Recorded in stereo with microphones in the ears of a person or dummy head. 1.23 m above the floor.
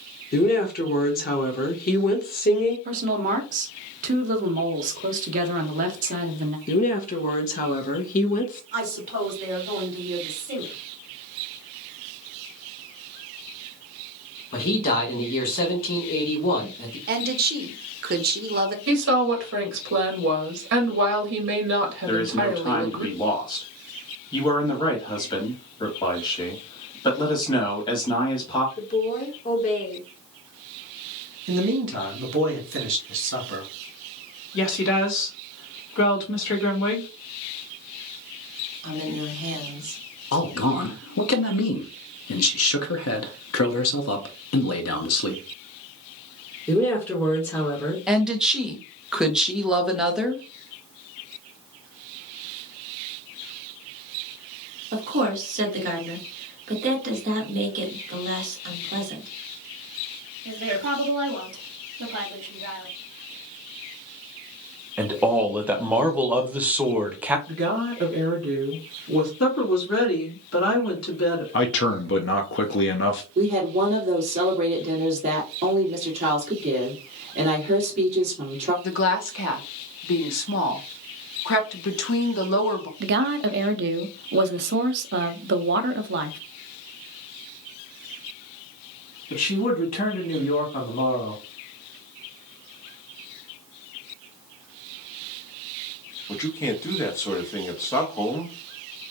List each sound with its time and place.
0.3 s a woman speaking: 45° left (ahead or behind), 0.9 m
2.9 s a woman speaking: 40° right (ahead or behind), 0.9 m
6.7 s a woman speaking: 45° left (ahead or behind), 1.0 m
8.7 s a woman speaking: 40° right (ahead or behind), 2.5 m
14.5 s a man speaking: 50° left (ahead or behind), 1.7 m
17.1 s a woman speaking: 45° right (ahead or behind), 0.7 m
18.9 s a woman speaking: 60° right (ahead or behind), 1.8 m
22.1 s a man speaking: 20° left (ahead or behind), 1.5 m
28.8 s a woman speaking: 45° left (ahead or behind), 1.4 m
31.5 s a man speaking: 65° right (ahead or behind), 1.3 m
34.5 s a woman speaking: 65° left (ahead or behind), 1.9 m
38.8 s a woman speaking: 65° right (ahead or behind), 2.5 m
40.3 s a man speaking: 80° left, 0.7 m
46.7 s a woman speaking: 10° left (ahead or behind), 1.3 m
48.1 s a woman speaking: 5° right (ahead or behind), 0.9 m
54.9 s a woman speaking: 40° right (ahead or behind), 1.9 m
60.5 s a woman speaking: 75° right (ahead or behind), 2.5 m
65.0 s a man speaking: 10° right (ahead or behind), 0.6 m
67.5 s a woman speaking: 45° right (ahead or behind), 1.1 m
69.4 s a woman speaking: 80° left, 1.7 m
71.5 s a man speaking: 60° left (ahead or behind), 0.5 m
73.3 s a woman speaking: 35° right (ahead or behind), 2 m
78.8 s a woman speaking: 70° left (ahead or behind), 1.1 m
83.0 s a woman speaking: 60° right (ahead or behind), 0.6 m
89.3 s a man speaking: 50° left (ahead or behind), 1.6 m
96.3 s a man speaking: 15° left (ahead or behind), 1.1 m